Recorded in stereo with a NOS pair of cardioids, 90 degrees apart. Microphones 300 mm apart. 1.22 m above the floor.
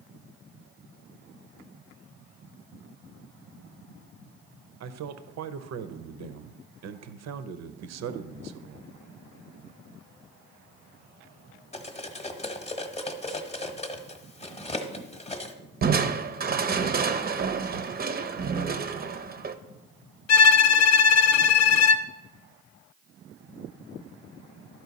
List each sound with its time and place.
4.8 s a man speaking: 60° right, 0.7 m
11.7 s cutlery clinking: 20° left, 1.0 m
15.8 s crushing: 30° right, 0.7 m
20.3 s a violin: 60° left, 0.7 m